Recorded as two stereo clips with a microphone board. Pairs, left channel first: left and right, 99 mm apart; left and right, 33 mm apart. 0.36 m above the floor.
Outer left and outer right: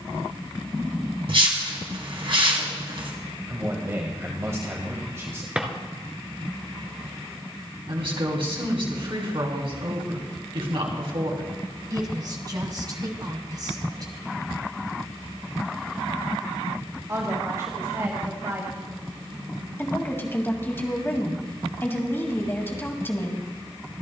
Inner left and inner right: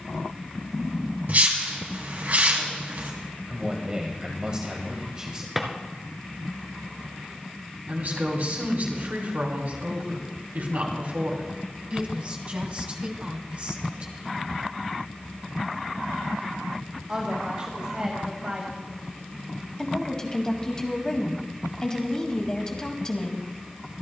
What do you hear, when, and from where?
1.3 s a whoosh: 65° right (ahead or behind), 2.5 m
3.5 s a man speaking: 30° right (ahead or behind), 1.5 m
5.5 s a drawer: 15° right (ahead or behind), 1.3 m
7.9 s a woman speaking: 65° right (ahead or behind), 3.5 m
11.9 s a woman speaking: 40° right (ahead or behind), 2.5 m
17.1 s a woman speaking: 30° right (ahead or behind), 1.9 m
19.8 s a woman speaking: 20° left (ahead or behind), 2.0 m